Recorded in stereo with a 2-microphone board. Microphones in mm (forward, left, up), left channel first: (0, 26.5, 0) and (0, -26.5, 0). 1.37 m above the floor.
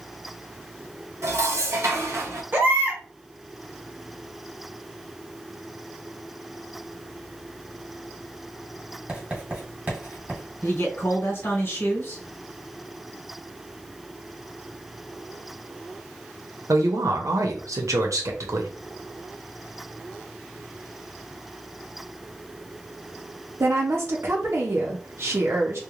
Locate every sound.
1.2 s dishes clattering: 60° right (ahead or behind), 0.7 m
2.5 s a baby crying: 35° right (ahead or behind), 1.2 m
9.1 s writing: 25° right (ahead or behind), 1.6 m
10.6 s a man speaking: 50° left (ahead or behind), 1.2 m
16.7 s a woman speaking: 80° right, 0.8 m
23.6 s a woman speaking: 55° right (ahead or behind), 0.6 m